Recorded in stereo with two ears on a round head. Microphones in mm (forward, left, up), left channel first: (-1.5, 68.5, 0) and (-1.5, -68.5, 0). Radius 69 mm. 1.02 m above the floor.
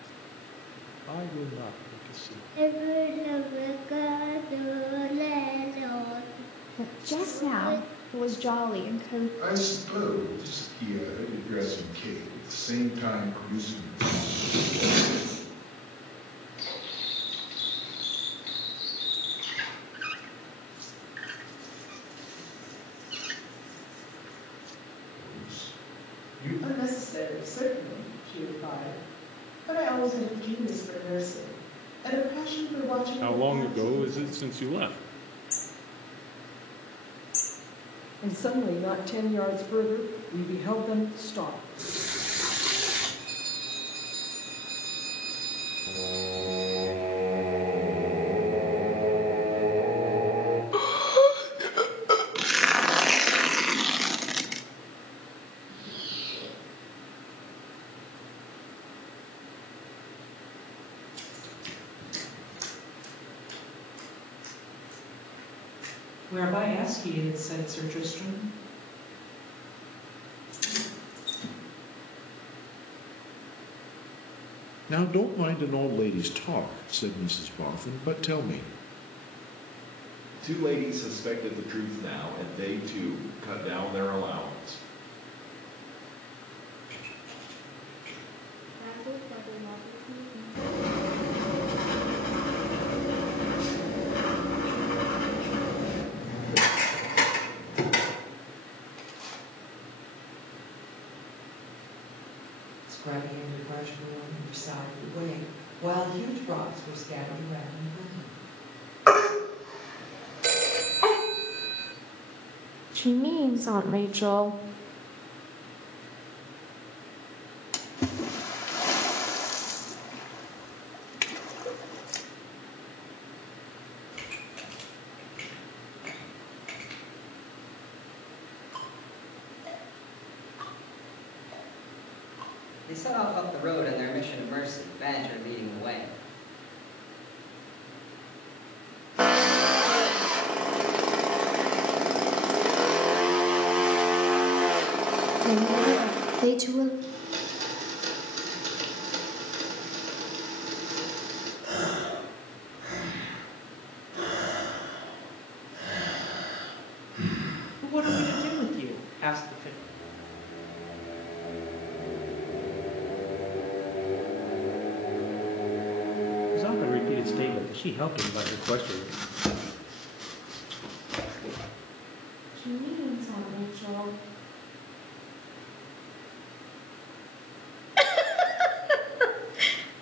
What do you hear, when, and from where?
1.1 s a man speaking: 45° left (ahead or behind), 0.7 m
2.6 s singing: 75° right (ahead or behind), 0.9 m
6.8 s a woman speaking: 35° left (ahead or behind), 0.6 m
9.4 s a man speaking: 80° right, 5 m
14.0 s scissors: 80° right, 4 m
16.6 s cutlery clinking: 50° left (ahead or behind), 3 m
19.5 s a squeak: 10° right (ahead or behind), 0.6 m
25.2 s a man speaking: 35° left (ahead or behind), 5 m
26.6 s a woman speaking: 35° left (ahead or behind), 5.5 m
33.2 s a man speaking: 50° right (ahead or behind), 0.6 m
35.5 s hammering: 45° left (ahead or behind), 3.5 m
38.2 s a woman speaking: 30° left (ahead or behind), 1.3 m
41.8 s a running tap: 10° right (ahead or behind), 1.7 m
43.2 s a bell: 75° right (ahead or behind), 5.5 m
45.9 s singing: 45° right (ahead or behind), 0.9 m
50.7 s breathing: 30° left (ahead or behind), 0.5 m
52.4 s tearing paper: centre (ahead or behind), 0.6 m
55.7 s a squeak: 70° right (ahead or behind), 3 m
61.2 s footsteps: 60° right (ahead or behind), 2.0 m; by 65.9 s 30° right (ahead or behind), 5.5 m
66.3 s a woman speaking: 5° right (ahead or behind), 2.5 m
70.5 s keys jangling: 75° left (ahead or behind), 1.9 m
74.9 s a man speaking: 60° left (ahead or behind), 0.7 m
80.3 s a man speaking: 30° right (ahead or behind), 1.8 m
86.9 s a pop: 75° right (ahead or behind), 6 m
88.8 s a woman speaking: 50° right (ahead or behind), 1.2 m
90.5 s writing: 70° left (ahead or behind), 3 m
96.1 s dishes clattering: 65° left (ahead or behind), 2 m
99.0 s a crack: 5° left (ahead or behind), 3.5 m
102.9 s a woman speaking: 45° right (ahead or behind), 5.5 m
109.1 s a baby crying: 5° left (ahead or behind), 1.3 m
110.4 s a phone ringing: 60° right (ahead or behind), 0.6 m
113.0 s a woman speaking: 15° right (ahead or behind), 0.7 m
117.7 s a splash: 20° left (ahead or behind), 0.7 m
124.1 s a pop: 5° right (ahead or behind), 3 m
128.7 s ticking: 10° right (ahead or behind), 3 m
132.9 s a man speaking: 85° left, 3 m
139.2 s a drill: 10° right (ahead or behind), 0.8 m
145.4 s a woman speaking: 25° right (ahead or behind), 0.8 m
147.0 s a blender: 50° right (ahead or behind), 1.4 m
151.6 s a gasp: 65° right (ahead or behind), 4 m
157.8 s a woman speaking: 50° left (ahead or behind), 1.3 m
159.8 s singing: 45° left (ahead or behind), 1.4 m
166.6 s a man speaking: 35° left (ahead or behind), 0.6 m
168.2 s chopping: 5° right (ahead or behind), 0.9 m
172.6 s a woman speaking: 55° right (ahead or behind), 1.5 m
178.0 s a giggle: 5° left (ahead or behind), 0.9 m